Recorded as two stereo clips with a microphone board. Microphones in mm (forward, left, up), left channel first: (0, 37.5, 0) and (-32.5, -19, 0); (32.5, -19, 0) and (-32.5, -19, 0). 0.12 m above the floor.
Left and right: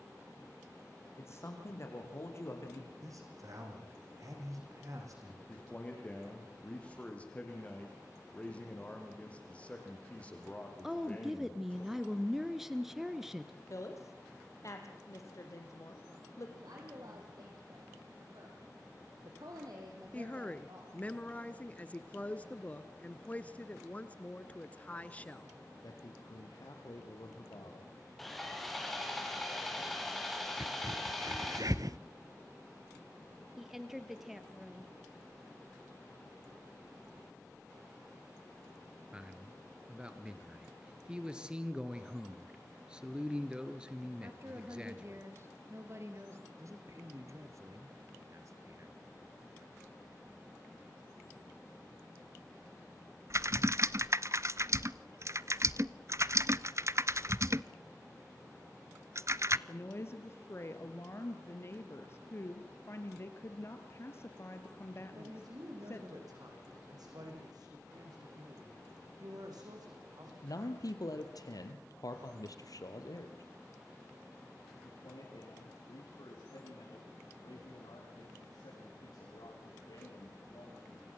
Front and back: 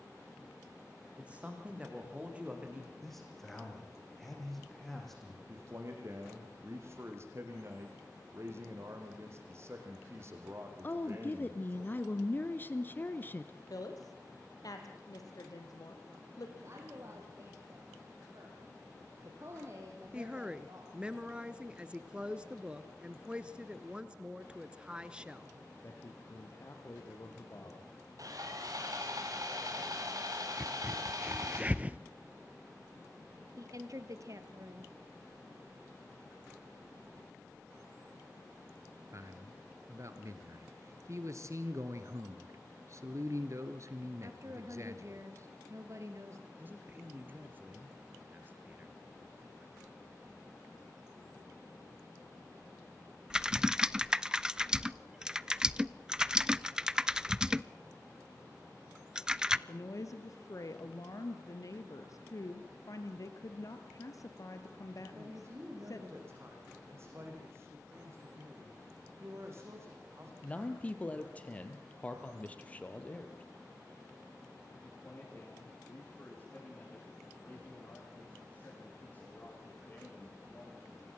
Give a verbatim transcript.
It's something that will hold you underneath his throne and his past. He flung it down, reached for his heavy knife, raising an arm against the second piece of rock. Oh, give it me, and I will nourish and cherish it. Phyllis? Asked Mister Dinsmore. Look, I go out the colonnade. He hurried, memorizing as he closed the book and hoisted it once more to its high shelf. Becky came halfway over her bottle. He entered the tap room. Finally, about midnight, he was seen going homeward, saluting those whom he met. After a hundred years, nobody knows. Does it pain you dreadfully? Asked Peter. The noise of the fray alarmed the neighbors, who, finding they could not pacify the combatants, said at the time, in spite of its supreme stupidity, you were a source of puzzle. Nine people out of ten harp on Mister Shaw's errand. He flung it down, reached for his heavy knife, raising an arm against the second piece of rock with bang flung on his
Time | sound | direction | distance
1.2 | a man speaking | 110° left | 6.5 m
3.0 | a man speaking | 85° right | 8 m
5.5 | a man speaking | 130° left | 5.5 m
10.8 | a woman speaking | 35° right | 1.4 m
13.7 | a woman speaking | 25° left | 4.5 m
16.6 | a woman speaking | 130° right | 4 m
20.1 | a woman speaking | 115° left | 1.4 m
25.8 | a man speaking | 45° left | 4.5 m
28.2 | sawing | 150° left | 5 m
30.6 | a crack | 115° right | 0.8 m
33.6 | a woman speaking | 155° left | 2.5 m
39.1 | a man speaking | 170° left | 2.0 m
44.2 | a woman speaking | 150° right | 2.5 m
46.6 | a man speaking | 130° right | 2.5 m
53.3 | typing on a keyboard | 105° right | 0.5 m
59.7 | a woman speaking | 20° left | 2.5 m
65.2 | a woman speaking | 130° right | 8 m
70.4 | a man speaking | 65° left | 3 m
74.8 | a man speaking | 60° left | 9.5 m